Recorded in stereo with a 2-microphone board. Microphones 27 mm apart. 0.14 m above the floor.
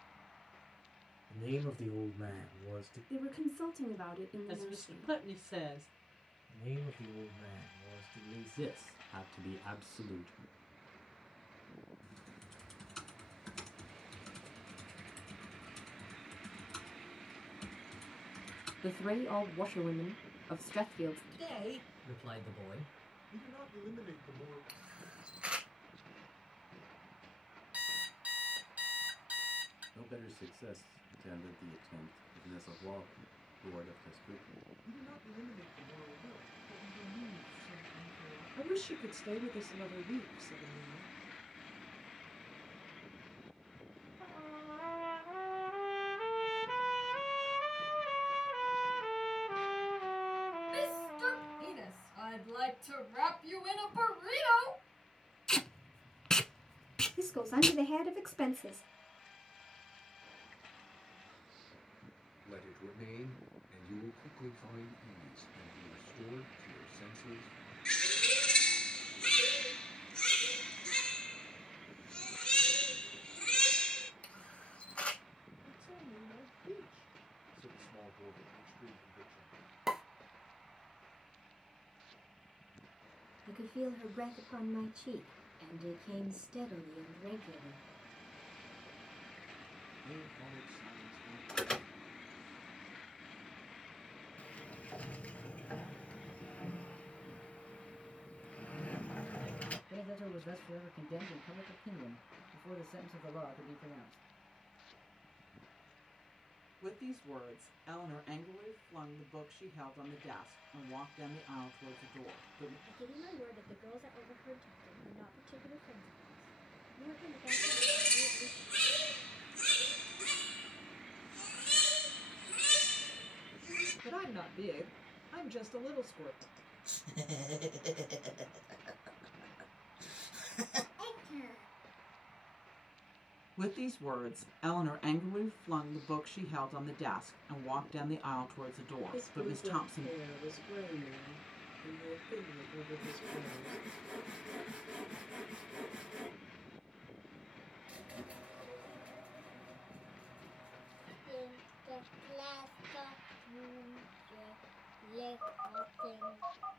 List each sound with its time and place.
1.3 s a man speaking: 20° left (ahead or behind), 1.2 m; by 3.0 s 10° right (ahead or behind), 1.5 m
3.1 s a woman speaking: 10° left (ahead or behind), 1.4 m
4.5 s a woman speaking: 20° right (ahead or behind), 1.9 m
6.5 s a man speaking: 35° left (ahead or behind), 2.5 m
8.6 s a man speaking: 20° right (ahead or behind), 1.2 m
12.0 s typing on a keyboard: 15° left (ahead or behind), 1.5 m
18.8 s a woman speaking: 30° left (ahead or behind), 1.2 m
21.3 s a man speaking: centre (ahead or behind), 1.7 m
23.3 s a man speaking: 30° right (ahead or behind), 2.0 m
24.7 s a camera shutter: 50° right (ahead or behind), 1.2 m
27.7 s an alarm clock: 70° right (ahead or behind), 1.9 m
29.9 s a man speaking: 15° right (ahead or behind), 1.1 m
34.9 s a man speaking: 25° left (ahead or behind), 1.8 m
38.6 s a woman speaking: 10° left (ahead or behind), 1.1 m
44.2 s a trumpet: 10° right (ahead or behind), 0.6 m
50.7 s a shout: centre (ahead or behind), 2.0 m
55.5 s tape being pulled: 25° left (ahead or behind), 0.5 m
57.2 s a woman speaking: 10° left (ahead or behind), 1.7 m
62.5 s a man speaking: 35° left (ahead or behind), 1.9 m
67.8 s a bird: 30° left (ahead or behind), 1.0 m
74.2 s a camera shutter: 55° left (ahead or behind), 1.1 m
75.7 s a man speaking: 45° right (ahead or behind), 2.5 m
79.9 s a pop: 20° right (ahead or behind), 0.6 m
83.5 s a woman speaking: 35° right (ahead or behind), 2 m
90.0 s a man speaking: 40° right (ahead or behind), 2.5 m
91.5 s an alarm: 25° left (ahead or behind), 2.5 m
94.4 s a sliding door: 65° left (ahead or behind), 0.7 m
99.9 s a man speaking: 25° left (ahead or behind), 1.4 m
106.8 s a woman speaking: 20° right (ahead or behind), 1.6 m
112.9 s a woman speaking: 35° right (ahead or behind), 1.5 m
117.5 s a bird: 25° left (ahead or behind), 1.4 m
124.0 s a woman speaking: 20° right (ahead or behind), 1.6 m
126.4 s laughter: 35° right (ahead or behind), 2.5 m
131.0 s a child speaking: 25° left (ahead or behind), 1.0 m
133.6 s a woman speaking: 25° left (ahead or behind), 1.2 m
139.1 s a woman speaking: 35° left (ahead or behind), 2 m
143.0 s sawing: 35° right (ahead or behind), 1.8 m
147.9 s a squeak: 55° right (ahead or behind), 2 m
151.3 s singing: 40° right (ahead or behind), 1.3 m
155.4 s a phone buzzing: 25° right (ahead or behind), 1.4 m